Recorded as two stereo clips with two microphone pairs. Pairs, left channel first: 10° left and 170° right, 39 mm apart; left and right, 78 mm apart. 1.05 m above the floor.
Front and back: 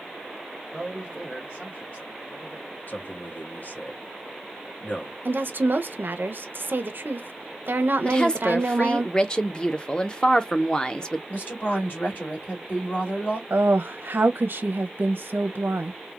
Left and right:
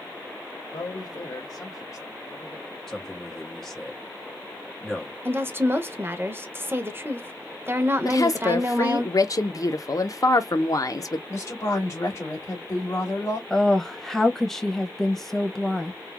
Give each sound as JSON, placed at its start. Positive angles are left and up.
{"t": 0.7, "sound": "a man speaking", "azimuth_deg": 85, "distance_m": 0.8}
{"t": 2.9, "sound": "a man speaking", "azimuth_deg": 5, "distance_m": 0.8}
{"t": 5.2, "sound": "a woman speaking", "azimuth_deg": -150, "distance_m": 0.5}
{"t": 8.1, "sound": "a woman speaking", "azimuth_deg": 70, "distance_m": 0.5}
{"t": 11.3, "sound": "a woman speaking", "azimuth_deg": 40, "distance_m": 1.9}
{"t": 13.5, "sound": "a woman speaking", "azimuth_deg": 175, "distance_m": 0.5}